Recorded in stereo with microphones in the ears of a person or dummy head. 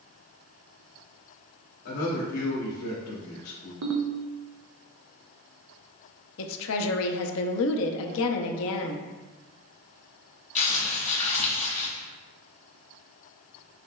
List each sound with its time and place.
1.9 s a man speaking: 80° left, 1.9 m
3.8 s a ringtone: 65° right (ahead or behind), 0.7 m
6.4 s a woman speaking: 70° left (ahead or behind), 0.8 m
10.6 s crumpling: 40° left (ahead or behind), 1.3 m